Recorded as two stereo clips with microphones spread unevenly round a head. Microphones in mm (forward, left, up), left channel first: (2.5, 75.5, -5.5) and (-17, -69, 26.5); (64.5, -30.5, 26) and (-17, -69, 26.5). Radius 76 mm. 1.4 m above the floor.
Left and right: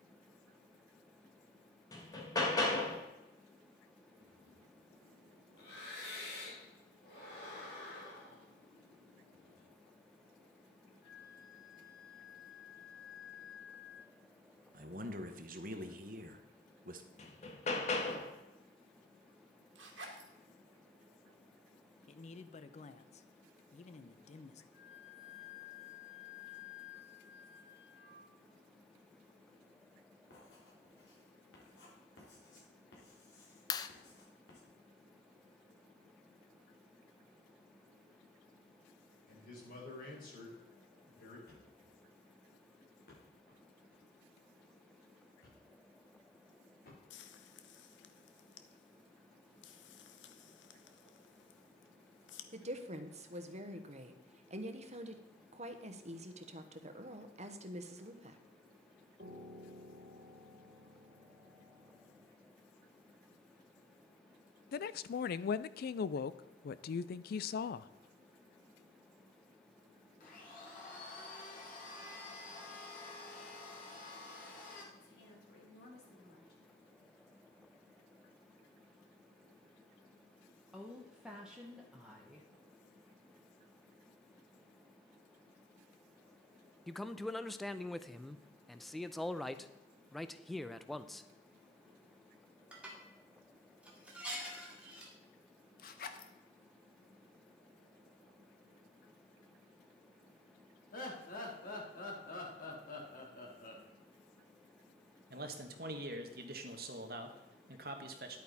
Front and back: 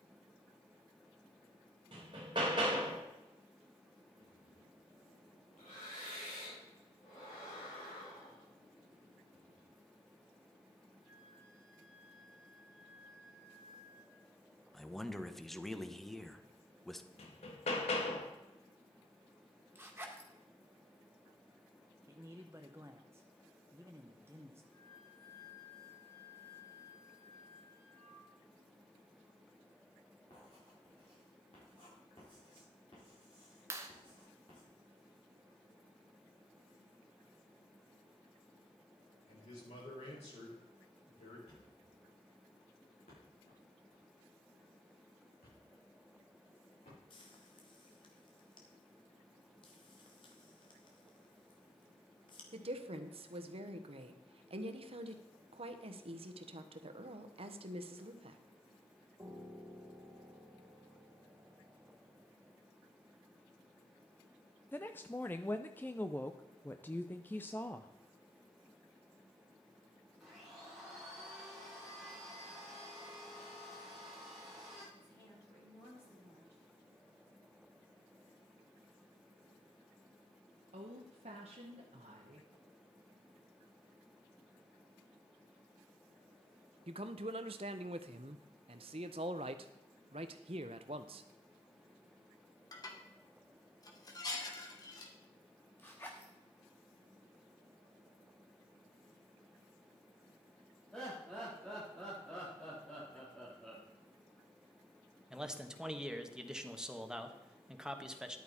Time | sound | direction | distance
1.9 | hammering | 150° left | 2 m
4.2 | breathing | 55° left | 5 m
11.0 | a flute | 50° left | 4 m
14.7 | a man speaking | 60° right | 1.1 m
17.2 | hammering | 30° left | 1.3 m
19.8 | a zipper | 85° right | 2 m
22.1 | a man speaking | 130° left | 0.8 m
24.7 | a flute | 95° left | 6 m
30.3 | writing | 85° left | 3.5 m
33.7 | a clap | 150° left | 0.6 m
39.3 | a man speaking | 45° left | 5.5 m
41.5 | a thud | 50° left | 6 m
47.1 | frying | 85° left | 0.9 m
52.5 | a woman speaking | 145° right | 1.1 m
59.2 | a piano | 90° right | 2 m
64.7 | a woman speaking | 100° left | 0.5 m
70.2 | a blender | 120° left | 3 m
74.9 | a woman speaking | 100° left | 3.5 m
80.7 | a woman speaking | straight behind | 1.0 m
86.9 | a man speaking | straight behind | 0.5 m
92.7 | dishes clattering | 20° right | 2.0 m
95.8 | a zipper | 95° left | 1.0 m
100.9 | laughter | 115° left | 3.5 m
105.3 | a man speaking | 70° right | 1.4 m